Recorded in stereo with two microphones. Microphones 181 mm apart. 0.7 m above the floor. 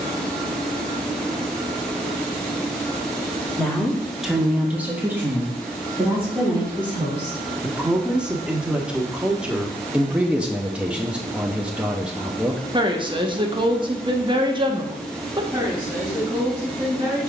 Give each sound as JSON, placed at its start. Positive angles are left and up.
{"t": 3.6, "sound": "a woman speaking", "side_deg": 0, "distance_m": 1.6}
{"t": 7.6, "sound": "a woman speaking", "side_deg": -5, "distance_m": 1.1}
{"t": 9.9, "sound": "a man speaking", "side_deg": -5, "distance_m": 0.7}
{"t": 12.7, "sound": "a woman speaking", "side_deg": -25, "distance_m": 0.9}
{"t": 15.5, "sound": "a woman speaking", "side_deg": -25, "distance_m": 3.0}